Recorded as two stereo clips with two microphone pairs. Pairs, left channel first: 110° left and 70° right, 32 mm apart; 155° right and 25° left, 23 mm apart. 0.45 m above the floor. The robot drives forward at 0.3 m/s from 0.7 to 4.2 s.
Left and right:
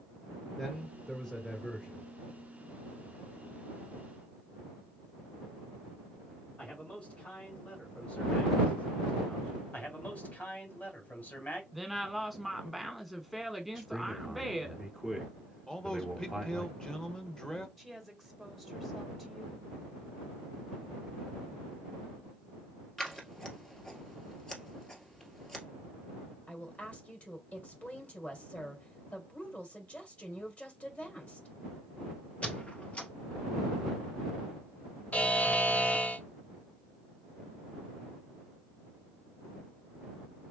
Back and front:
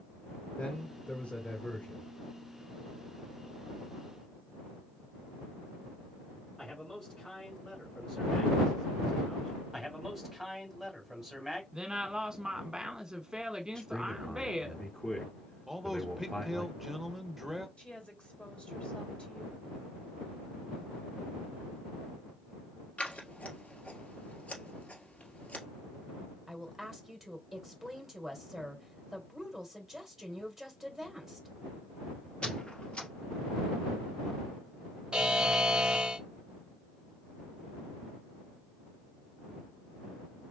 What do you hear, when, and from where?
0.6 s a man speaking: 175° right, 1.3 m
6.6 s a man speaking: 150° left, 2.5 m
9.7 s a man speaking: 110° left, 2 m
11.7 s a woman speaking: 20° left, 0.8 m
13.8 s a man speaking: 160° right, 0.8 m
15.7 s a man speaking: 95° left, 0.7 m
17.8 s a woman speaking: 170° right, 2 m
23.0 s scissors: straight behind, 1.6 m
26.5 s a woman speaking: 105° left, 1.7 m
32.4 s a squeak: 155° left, 1.8 m
35.1 s a buzzer: 75° left, 0.6 m